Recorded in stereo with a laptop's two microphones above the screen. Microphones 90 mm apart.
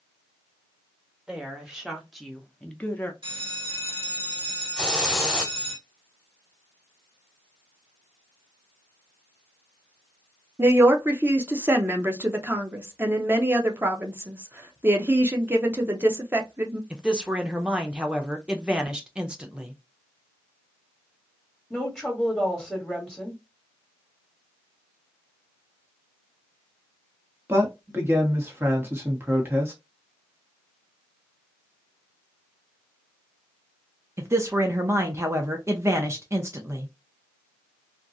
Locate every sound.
1.3 s a woman speaking: 10° right (ahead or behind), 1.4 m; by 3.1 s 20° left (ahead or behind), 0.7 m
3.2 s a bell: 65° right (ahead or behind), 1.6 m
4.8 s a hiss: centre (ahead or behind), 1.5 m
10.6 s a woman speaking: 25° right (ahead or behind), 0.5 m
16.9 s a man speaking: 10° right (ahead or behind), 0.6 m
21.7 s a woman speaking: centre (ahead or behind), 1.4 m
27.5 s a man speaking: 25° right (ahead or behind), 1.2 m
34.2 s a man speaking: 30° right (ahead or behind), 0.7 m